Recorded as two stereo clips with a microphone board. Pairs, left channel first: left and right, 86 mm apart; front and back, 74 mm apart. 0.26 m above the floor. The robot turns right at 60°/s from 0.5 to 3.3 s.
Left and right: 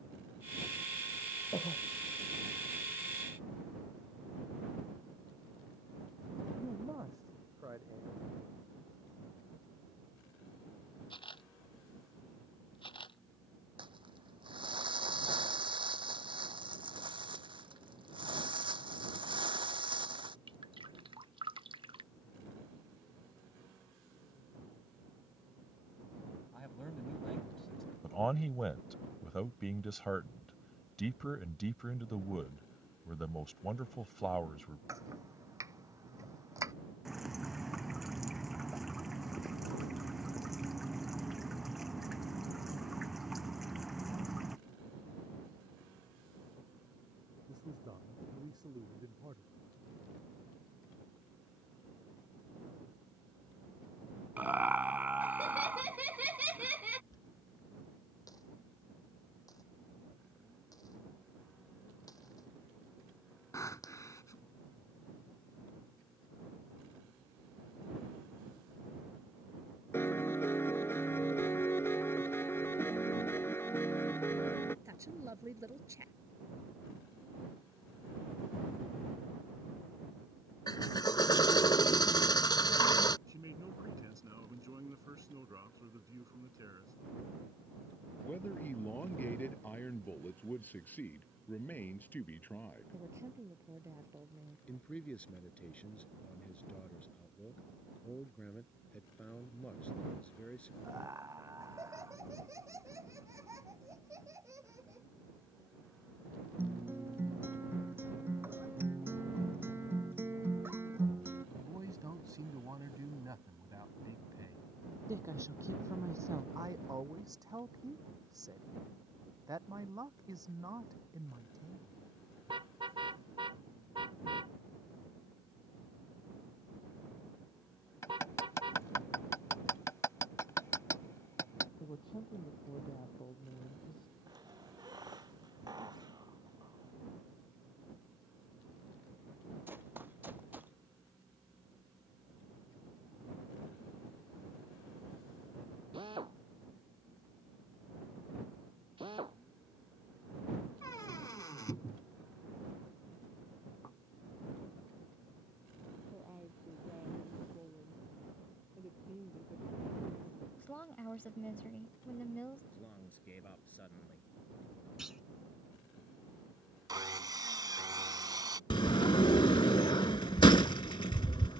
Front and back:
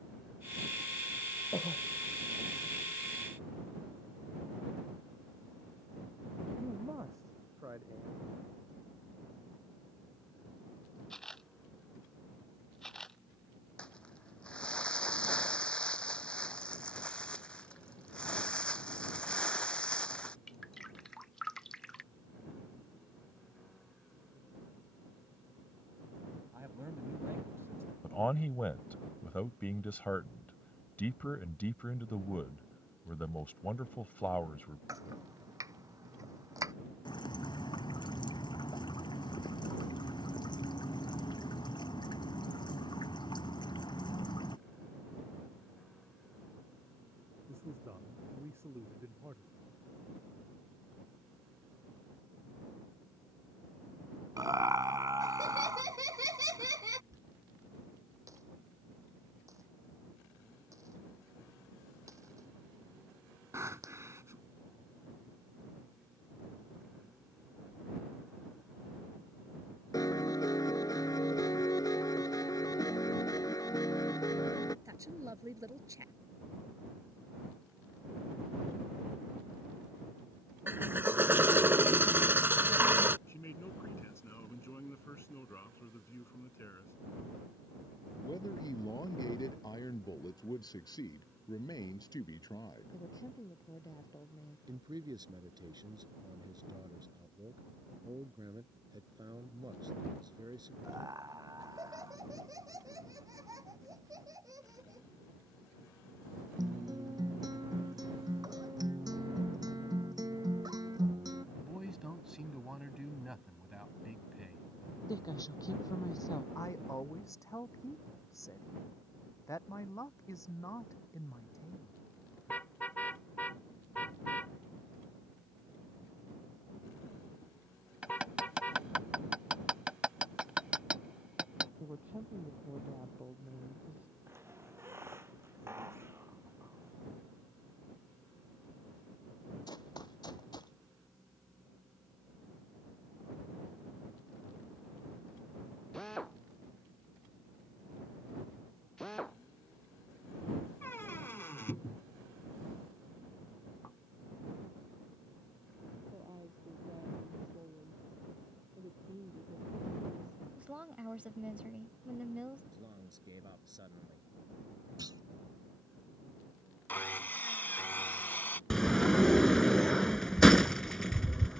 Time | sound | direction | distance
1.5 | a cough | 45° left | ?
6.6 | a man speaking | 135° right | ?
11.1 | a camera shutter | 80° left | ?
13.8 | crumpling | 75° right | ?
20.5 | dripping | 85° right | ?
26.5 | a man speaking | 175° left | ?
28.0 | a man speaking | 10° left | ?
34.9 | chopping | 140° right | ?
37.0 | dripping | straight ahead | ?
47.5 | a man speaking | 125° right | ?
54.4 | laughter | 155° right | ?
57.1 | a dropped coin | 135° left | ?
63.5 | breathing | 135° left | ?
69.9 | a piano | 30° left | ?
74.8 | a woman speaking | 140° right | ?
80.7 | a drill | 120° left | ?
83.3 | a man speaking | 50° right | ?
88.2 | a man speaking | 25° left | ?
92.9 | a woman speaking | 35° right | ?
94.7 | a man speaking | 165° left | ?
100.8 | laughter | 140° right | ?
106.6 | a guitar | 150° right | ?
111.5 | a man speaking | 100° right | ?
115.1 | a woman speaking | 35° right | ?
116.5 | a woman speaking | 45° right | ?
122.4 | a car horn | 70° right | ?
128.0 | hammering | 115° left | ?
131.8 | a woman speaking | 110° left | ?
134.3 | a squeak | 125° right | ?
139.7 | running footsteps | 25° right | ?
145.9 | a drill | 85° right | ?
150.8 | a squeak | 55° left | ?
156.1 | a woman speaking | 160° right | ?
160.6 | a woman speaking | 135° left | ?
162.7 | a man speaking | 160° left | ?
165.0 | a clunk | 170° right | ?
166.9 | sawing | 60° right | ?
168.7 | a sliding door | 80° left | ?